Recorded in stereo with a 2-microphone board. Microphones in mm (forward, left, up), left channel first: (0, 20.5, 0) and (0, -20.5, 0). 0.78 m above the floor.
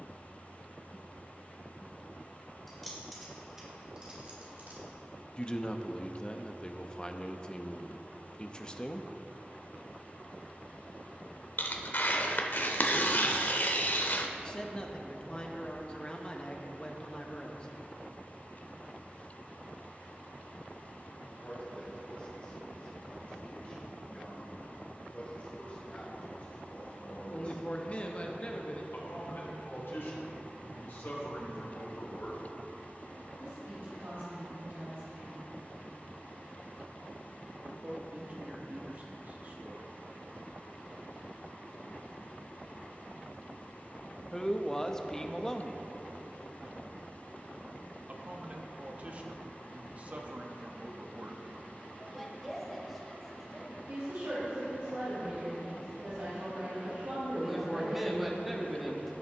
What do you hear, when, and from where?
2.7 s keys jangling: 5° left (ahead or behind), 2.5 m; by 4.8 s 55° right (ahead or behind), 1.5 m
5.4 s a man speaking: 20° left (ahead or behind), 0.6 m
11.6 s tearing paper: 55° left (ahead or behind), 0.6 m
14.4 s a man speaking: 25° left (ahead or behind), 0.8 m
21.3 s a man speaking: 35° left (ahead or behind), 1.8 m
27.3 s a man speaking: 30° left (ahead or behind), 0.9 m
28.9 s a man speaking: 70° left (ahead or behind), 3 m
33.4 s a woman speaking: 60° right (ahead or behind), 2.5 m
37.6 s a man speaking: 40° right (ahead or behind), 1.2 m
44.3 s a man speaking: 15° left (ahead or behind), 0.6 m
48.1 s a man speaking: 35° right (ahead or behind), 0.9 m
52.0 s a woman speaking: centre (ahead or behind), 1.4 m
53.9 s a woman speaking: 80° right, 3 m
57.4 s a man speaking: 5° right (ahead or behind), 1.1 m